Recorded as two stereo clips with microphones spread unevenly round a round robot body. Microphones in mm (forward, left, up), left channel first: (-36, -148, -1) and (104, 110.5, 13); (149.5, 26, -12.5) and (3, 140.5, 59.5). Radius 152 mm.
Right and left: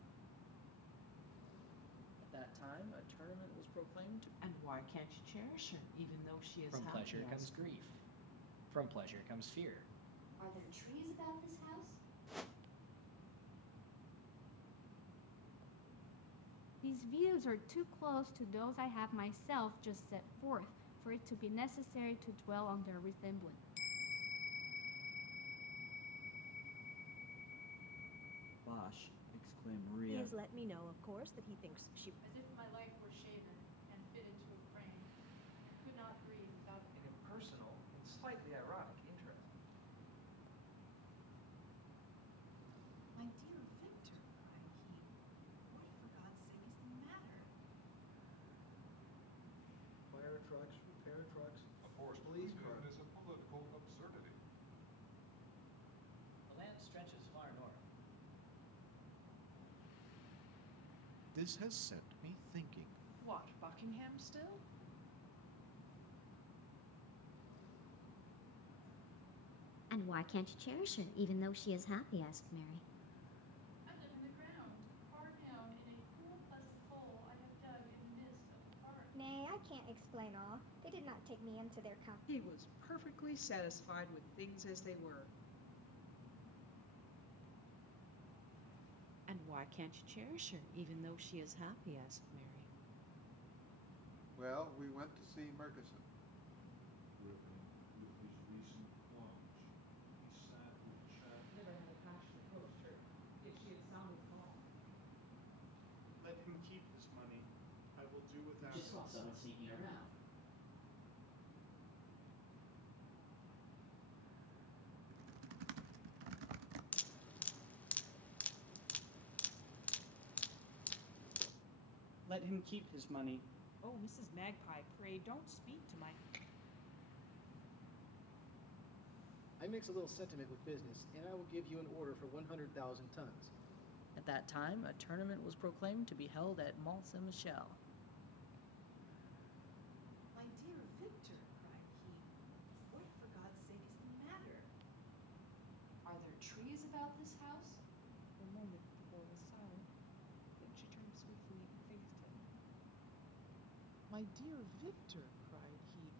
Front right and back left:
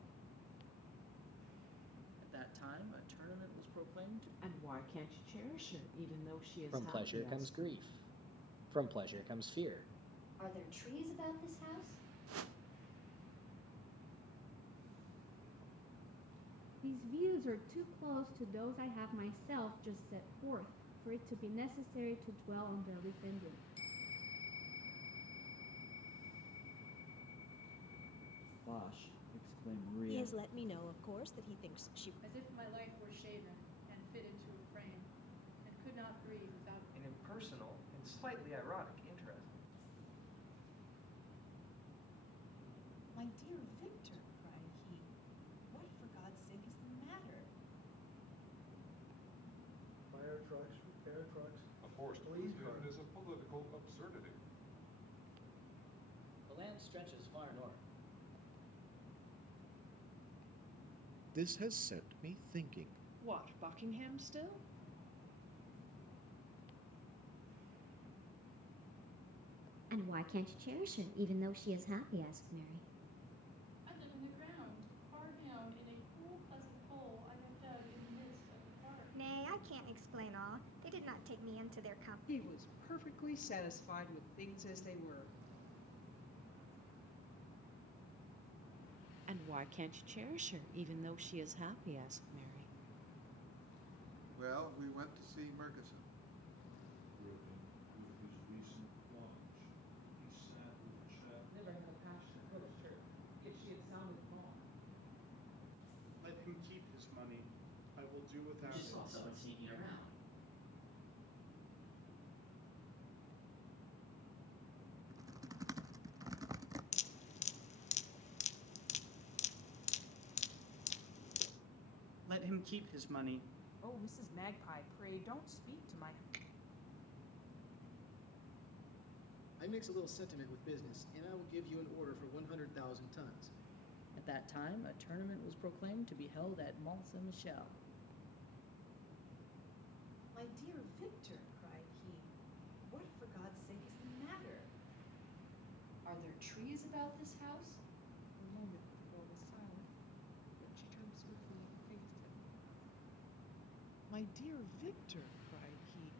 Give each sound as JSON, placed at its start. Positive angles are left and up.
{"t": 2.2, "sound": "a man speaking", "azimuth_deg": 135, "distance_m": 1.9}
{"t": 4.4, "sound": "a woman speaking", "azimuth_deg": -120, "distance_m": 1.3}
{"t": 6.7, "sound": "a man speaking", "azimuth_deg": 65, "distance_m": 0.9}
{"t": 10.4, "sound": "a woman speaking", "azimuth_deg": 50, "distance_m": 6.0}
{"t": 12.3, "sound": "a whoosh", "azimuth_deg": 150, "distance_m": 0.6}
{"t": 16.8, "sound": "a woman speaking", "azimuth_deg": -150, "distance_m": 0.6}
{"t": 23.8, "sound": "a bell", "azimuth_deg": -125, "distance_m": 1.0}
{"t": 28.6, "sound": "a man speaking", "azimuth_deg": -80, "distance_m": 1.1}
{"t": 30.1, "sound": "a woman speaking", "azimuth_deg": -25, "distance_m": 0.9}
{"t": 32.2, "sound": "a woman speaking", "azimuth_deg": 100, "distance_m": 2.5}
{"t": 36.9, "sound": "a man speaking", "azimuth_deg": 55, "distance_m": 7.0}
{"t": 43.1, "sound": "a woman speaking", "azimuth_deg": 20, "distance_m": 6.0}
{"t": 50.1, "sound": "a man speaking", "azimuth_deg": -170, "distance_m": 2.5}
{"t": 51.8, "sound": "a man speaking", "azimuth_deg": 60, "distance_m": 7.0}
{"t": 56.5, "sound": "a man speaking", "azimuth_deg": 75, "distance_m": 4.0}
{"t": 61.4, "sound": "a man speaking", "azimuth_deg": 90, "distance_m": 0.7}
{"t": 63.2, "sound": "a woman speaking", "azimuth_deg": 85, "distance_m": 1.7}
{"t": 69.9, "sound": "a woman speaking", "azimuth_deg": -155, "distance_m": 0.7}
{"t": 73.9, "sound": "a woman speaking", "azimuth_deg": 80, "distance_m": 9.0}
{"t": 79.1, "sound": "a woman speaking", "azimuth_deg": 135, "distance_m": 1.1}
{"t": 82.3, "sound": "a woman speaking", "azimuth_deg": -75, "distance_m": 1.7}
{"t": 89.3, "sound": "a woman speaking", "azimuth_deg": 90, "distance_m": 0.7}
{"t": 94.4, "sound": "a man speaking", "azimuth_deg": 150, "distance_m": 1.9}
{"t": 97.2, "sound": "a man speaking", "azimuth_deg": 105, "distance_m": 9.0}
{"t": 101.5, "sound": "a woman speaking", "azimuth_deg": 120, "distance_m": 4.0}
{"t": 106.2, "sound": "a man speaking", "azimuth_deg": 110, "distance_m": 3.5}
{"t": 108.6, "sound": "a man speaking", "azimuth_deg": 130, "distance_m": 10.0}
{"t": 115.1, "sound": "typing on a keyboard", "azimuth_deg": 70, "distance_m": 0.8}
{"t": 116.9, "sound": "dripping", "azimuth_deg": -35, "distance_m": 0.7}
{"t": 122.3, "sound": "a man speaking", "azimuth_deg": 135, "distance_m": 1.1}
{"t": 123.8, "sound": "a woman speaking", "azimuth_deg": -65, "distance_m": 1.0}
{"t": 126.3, "sound": "a finger snap", "azimuth_deg": 135, "distance_m": 1.5}
{"t": 129.6, "sound": "a man speaking", "azimuth_deg": -35, "distance_m": 2.5}
{"t": 134.2, "sound": "a man speaking", "azimuth_deg": -75, "distance_m": 0.6}
{"t": 140.3, "sound": "a woman speaking", "azimuth_deg": 45, "distance_m": 5.5}
{"t": 146.1, "sound": "a woman speaking", "azimuth_deg": 105, "distance_m": 5.5}
{"t": 148.4, "sound": "a woman speaking", "azimuth_deg": -55, "distance_m": 2.5}
{"t": 154.1, "sound": "a woman speaking", "azimuth_deg": -15, "distance_m": 0.8}